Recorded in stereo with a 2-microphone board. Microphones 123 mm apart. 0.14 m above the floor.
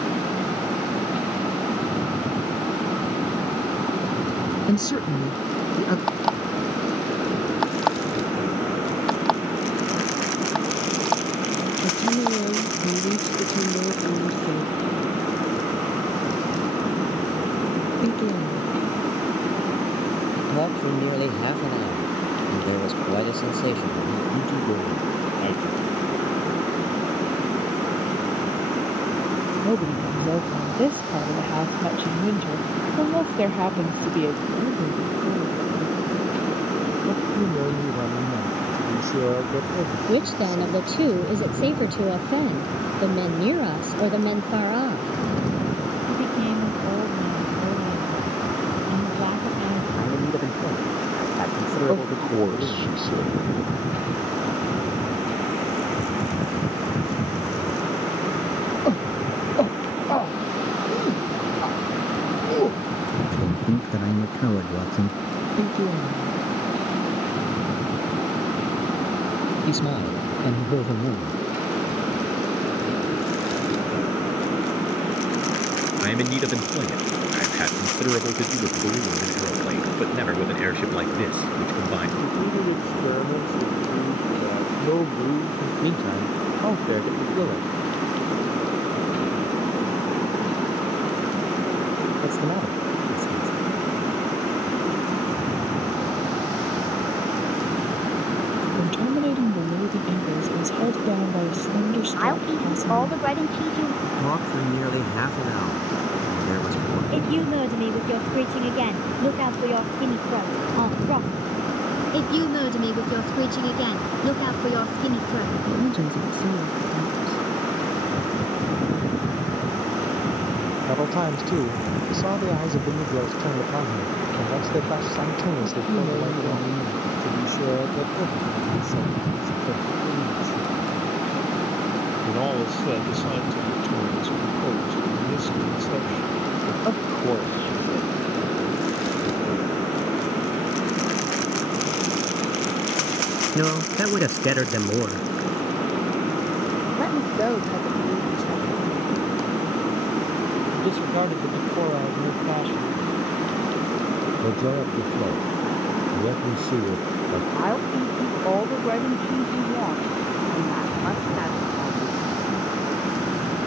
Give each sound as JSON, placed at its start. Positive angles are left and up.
{"t": 4.7, "sound": "a woman speaking", "side_deg": 35}
{"t": 6.1, "sound": "an alarm clock", "side_deg": 5}
{"t": 11.8, "sound": "a woman speaking", "side_deg": 50}
{"t": 18.0, "sound": "a woman speaking", "side_deg": 55}
{"t": 20.4, "sound": "a man speaking", "side_deg": 45}
{"t": 24.3, "sound": "a man speaking", "side_deg": 60}
{"t": 29.6, "sound": "a woman speaking", "side_deg": -15}
{"t": 34.5, "sound": "a woman speaking", "side_deg": -80}
{"t": 37.1, "sound": "a man speaking", "side_deg": -25}
{"t": 40.1, "sound": "a woman speaking", "side_deg": -45}
{"t": 46.1, "sound": "a woman speaking", "side_deg": -60}
{"t": 50.0, "sound": "a man speaking", "side_deg": 20}
{"t": 51.9, "sound": "a man speaking", "side_deg": -40}
{"t": 58.9, "sound": "a shout", "side_deg": 30}
{"t": 63.3, "sound": "a man speaking", "side_deg": 30}
{"t": 65.6, "sound": "a woman speaking", "side_deg": -35}
{"t": 69.7, "sound": "a man speaking", "side_deg": 55}
{"t": 76.0, "sound": "a man speaking", "side_deg": -10}
{"t": 82.2, "sound": "a man speaking", "side_deg": 50}
{"t": 85.8, "sound": "a man speaking", "side_deg": -40}
{"t": 92.2, "sound": "a man speaking", "side_deg": -50}
{"t": 98.8, "sound": "a woman speaking", "side_deg": -65}
{"t": 102.2, "sound": "a woman speaking", "side_deg": 5}
{"t": 104.0, "sound": "a man speaking", "side_deg": 25}
{"t": 107.1, "sound": "a woman speaking", "side_deg": -70}
{"t": 112.1, "sound": "a woman speaking", "side_deg": 35}
{"t": 115.6, "sound": "a woman speaking", "side_deg": -45}
{"t": 120.9, "sound": "a man speaking", "side_deg": -35}
{"t": 125.6, "sound": "a man speaking", "side_deg": 25}
{"t": 132.2, "sound": "a man speaking", "side_deg": 0}
{"t": 136.8, "sound": "a man speaking", "side_deg": 15}
{"t": 143.6, "sound": "a man speaking", "side_deg": -25}
{"t": 147.0, "sound": "a woman speaking", "side_deg": 0}
{"t": 150.7, "sound": "a man speaking", "side_deg": -55}
{"t": 154.4, "sound": "a man speaking", "side_deg": -45}
{"t": 157.6, "sound": "a woman speaking", "side_deg": 0}